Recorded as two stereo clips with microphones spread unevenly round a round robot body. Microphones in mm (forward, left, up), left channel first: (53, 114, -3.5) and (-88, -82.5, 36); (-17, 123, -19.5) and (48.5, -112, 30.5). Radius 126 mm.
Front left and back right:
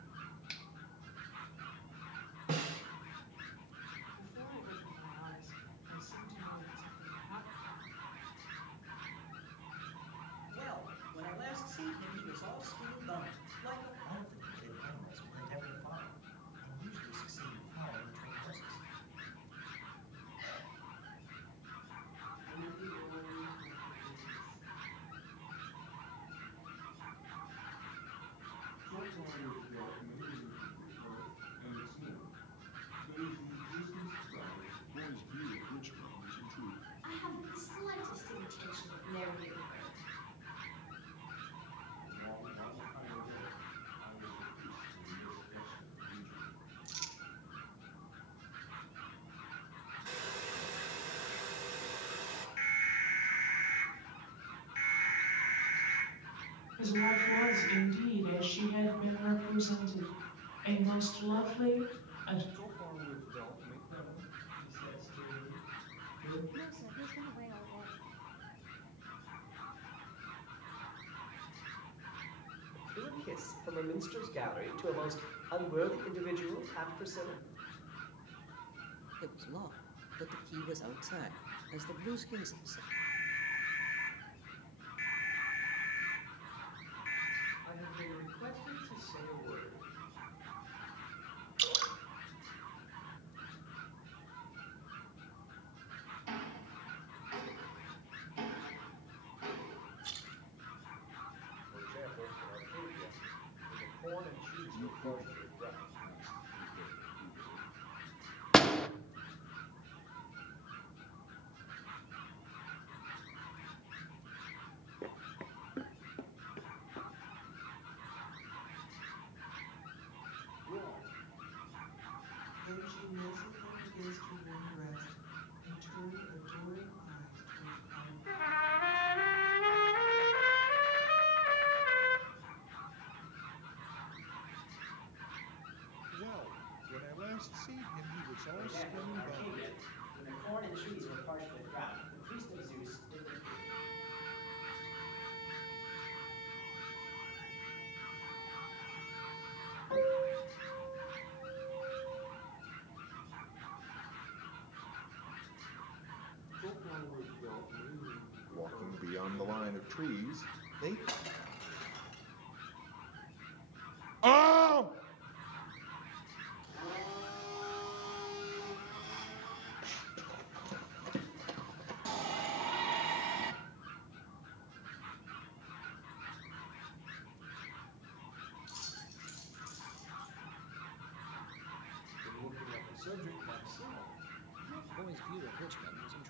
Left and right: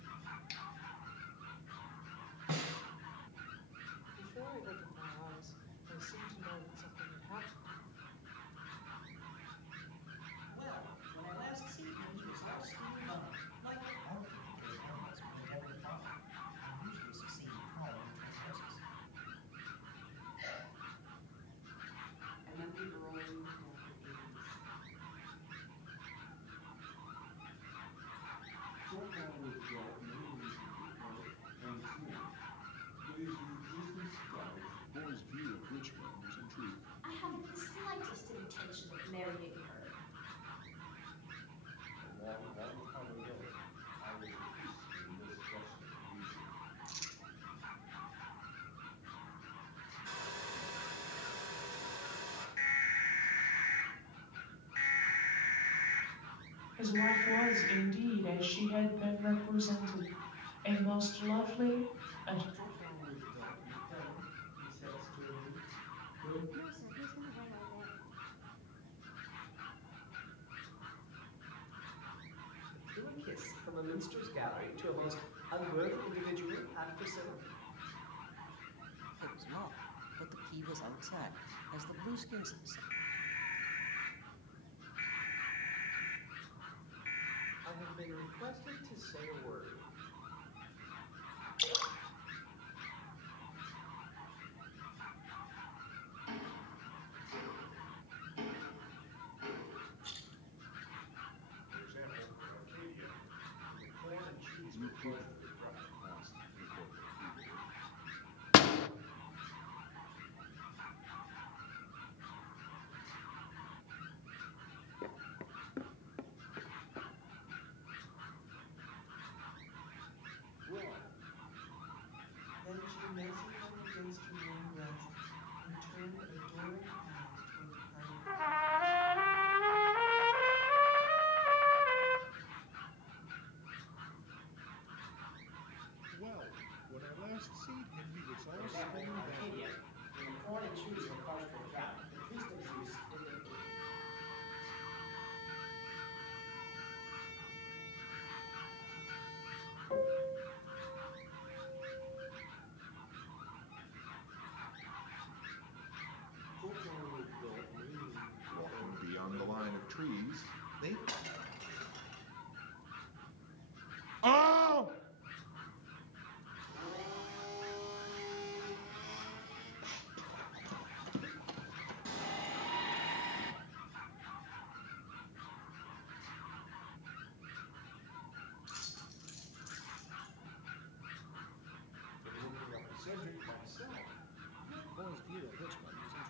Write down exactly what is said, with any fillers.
Before I opened my eyes, I seemed to know that something would happen. Well, when I last seen him, he was all skin and bones, like a hunter with his animals when they go in fire, and usually succeed in howling between horses. I won't give you all your medical business. Short-time withdrawal may lead to decline and its name. But is the existence of gods or his view of witchcraft intriguing? I haven't the slightest intention of marrying her. And now, one fine day, I will profusely miss Dustin Elysium. His wife was indeed, as she had been represented, a most lovely and short-time withdrawal may come, he said sternly. Huh? No, sir, he's been away all day. Through a kiss from a minstrel's gallery to a most unworthy individual, half Priscilla? It was locked, but the key was outside, as the Blueskins said. I have been requested to say a word. For example, in Arcadia, when the corn and cheese were flushed with ground. Asked Uther eagerly. What? Then Genesi felt against her young breast and turned adoring eyes toward the carnival. Well, when I last seen him, he was all. For example, in Arcadia, when the corn and trees were flushed with drought, the priest of Zeus did the. Short-time withdrawal may lead to walking beyond the line of trees. They. Oh! Been looking up the subject myself. I heard the boy's view of witchcraft was intriguing.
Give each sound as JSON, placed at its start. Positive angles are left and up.
{"t": 0.5, "sound": "a finger snap", "azimuth_deg": 140, "distance_m": 1.1}
{"t": 2.5, "sound": "a snare drum", "azimuth_deg": -60, "distance_m": 3.0}
{"t": 4.2, "sound": "a woman speaking", "azimuth_deg": 30, "distance_m": 2.5}
{"t": 10.5, "sound": "a man speaking", "azimuth_deg": -90, "distance_m": 4.5}
{"t": 14.1, "sound": "a man speaking", "azimuth_deg": -90, "distance_m": 4.0}
{"t": 20.4, "sound": "a sneeze", "azimuth_deg": 40, "distance_m": 4.5}
{"t": 22.5, "sound": "a woman speaking", "azimuth_deg": 15, "distance_m": 7.5}
{"t": 28.9, "sound": "a man speaking", "azimuth_deg": 0, "distance_m": 7.0}
{"t": 34.9, "sound": "a man speaking", "azimuth_deg": 60, "distance_m": 1.8}
{"t": 37.0, "sound": "a woman speaking", "azimuth_deg": 20, "distance_m": 7.5}
{"t": 42.0, "sound": "a man speaking", "azimuth_deg": 30, "distance_m": 6.0}
{"t": 46.9, "sound": "crumpling", "azimuth_deg": -90, "distance_m": 2.5}
{"t": 50.0, "sound": "a hair dryer", "azimuth_deg": -100, "distance_m": 3.5}
{"t": 52.6, "sound": "an alarm", "azimuth_deg": 30, "distance_m": 6.0}
{"t": 56.8, "sound": "a woman speaking", "azimuth_deg": 20, "distance_m": 7.5}
{"t": 62.5, "sound": "a man speaking", "azimuth_deg": -40, "distance_m": 3.5}
{"t": 63.9, "sound": "a woman speaking", "azimuth_deg": 25, "distance_m": 9.0}
{"t": 66.5, "sound": "a woman speaking", "azimuth_deg": -105, "distance_m": 1.6}
{"t": 72.8, "sound": "a man speaking", "azimuth_deg": -35, "distance_m": 3.0}
{"t": 79.2, "sound": "a woman speaking", "azimuth_deg": -70, "distance_m": 1.1}
{"t": 82.9, "sound": "an alarm", "azimuth_deg": 30, "distance_m": 2.5}
{"t": 87.6, "sound": "a man speaking", "azimuth_deg": 5, "distance_m": 4.0}
{"t": 91.6, "sound": "dripping", "azimuth_deg": -165, "distance_m": 1.9}
{"t": 96.3, "sound": "ticking", "azimuth_deg": -105, "distance_m": 1.7}
{"t": 100.0, "sound": "a splash", "azimuth_deg": -145, "distance_m": 2.5}
{"t": 101.7, "sound": "a man speaking", "azimuth_deg": -45, "distance_m": 4.0}
{"t": 104.7, "sound": "a man speaking", "azimuth_deg": 15, "distance_m": 1.1}
{"t": 108.5, "sound": "a door slam", "azimuth_deg": 140, "distance_m": 0.6}
{"t": 115.0, "sound": "footsteps", "azimuth_deg": 170, "distance_m": 1.2}
{"t": 120.7, "sound": "a man speaking", "azimuth_deg": -10, "distance_m": 3.0}
{"t": 122.6, "sound": "a woman speaking", "azimuth_deg": 25, "distance_m": 5.0}
{"t": 128.3, "sound": "a trumpet", "azimuth_deg": 15, "distance_m": 1.1}
{"t": 136.1, "sound": "a man speaking", "azimuth_deg": -115, "distance_m": 0.8}
{"t": 138.6, "sound": "a man speaking", "azimuth_deg": -10, "distance_m": 6.0}
{"t": 143.4, "sound": "a violin", "azimuth_deg": 35, "distance_m": 9.0}
{"t": 149.9, "sound": "a piano", "azimuth_deg": 40, "distance_m": 3.0}
{"t": 156.6, "sound": "a man speaking", "azimuth_deg": -10, "distance_m": 3.0}
{"t": 158.5, "sound": "a man speaking", "azimuth_deg": -45, "distance_m": 1.5}
{"t": 161.1, "sound": "breaking glass", "azimuth_deg": -15, "distance_m": 4.0}
{"t": 164.2, "sound": "a scream", "azimuth_deg": -105, "distance_m": 0.6}
{"t": 166.6, "sound": "a blender", "azimuth_deg": -15, "distance_m": 5.0}
{"t": 169.8, "sound": "running footsteps", "azimuth_deg": -95, "distance_m": 1.6}
{"t": 172.1, "sound": "a shout", "azimuth_deg": -120, "distance_m": 2.0}
{"t": 178.7, "sound": "keys jangling", "azimuth_deg": 10, "distance_m": 5.5}
{"t": 182.2, "sound": "a man speaking", "azimuth_deg": -80, "distance_m": 3.0}
{"t": 184.9, "sound": "a man speaking", "azimuth_deg": -140, "distance_m": 0.8}